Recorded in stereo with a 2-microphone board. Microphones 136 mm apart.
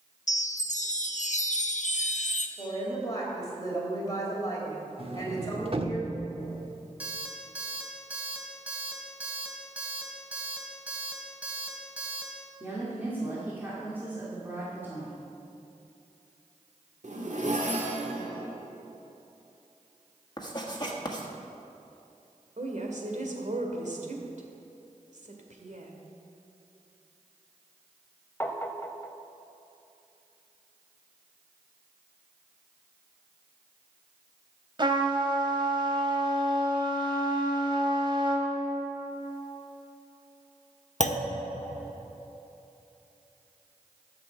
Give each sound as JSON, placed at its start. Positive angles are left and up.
{"t": 0.3, "sound": "a chime", "side_deg": 60, "distance_m": 0.7}
{"t": 2.6, "sound": "a woman speaking", "side_deg": 25, "distance_m": 3.5}
{"t": 5.0, "sound": "a sliding door", "side_deg": -45, "distance_m": 1.0}
{"t": 7.0, "sound": "an alarm clock", "side_deg": -10, "distance_m": 1.7}
{"t": 12.6, "sound": "a woman speaking", "side_deg": -15, "distance_m": 2.0}
{"t": 17.0, "sound": "a zipper", "side_deg": -60, "distance_m": 1.5}
{"t": 20.4, "sound": "writing", "side_deg": 30, "distance_m": 1.4}
{"t": 22.6, "sound": "a woman speaking", "side_deg": -65, "distance_m": 1.9}
{"t": 28.4, "sound": "tapping", "side_deg": 15, "distance_m": 0.8}
{"t": 34.8, "sound": "a trumpet", "side_deg": -35, "distance_m": 1.8}
{"t": 41.0, "sound": "a clunk", "side_deg": 60, "distance_m": 0.9}